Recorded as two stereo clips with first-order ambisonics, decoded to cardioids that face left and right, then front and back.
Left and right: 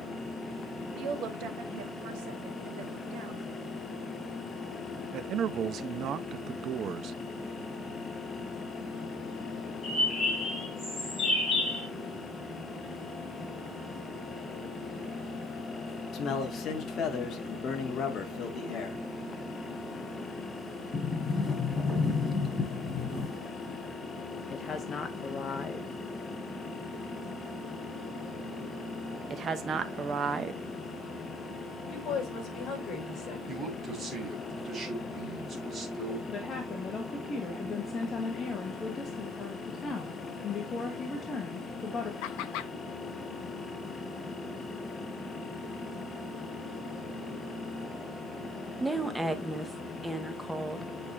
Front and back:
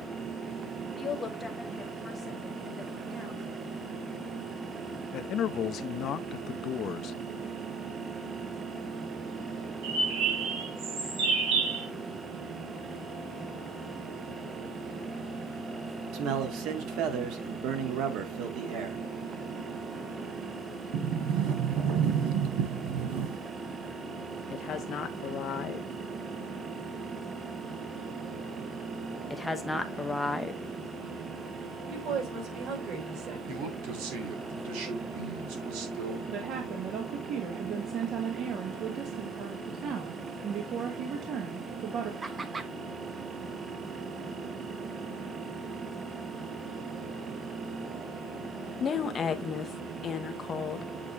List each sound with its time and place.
0.9 s a woman speaking: 60° right, 1.1 m; by 3.5 s 95° right, 3.5 m
5.1 s a man speaking: 45° right, 0.5 m
9.8 s a bird: 165° left, 3.5 m
16.1 s a man speaking: 145° left, 1.7 m
20.9 s a sliding door: 170° left, 1.5 m
24.5 s a woman speaking: 30° left, 0.7 m
29.3 s a woman speaking: 80° right, 0.9 m
31.9 s a woman speaking: 135° left, 3.5 m
33.5 s a man speaking: 165° right, 3 m
36.3 s a woman speaking: 145° left, 1.2 m
42.2 s laughter: 105° left, 0.9 m
48.8 s a woman speaking: 5° right, 0.8 m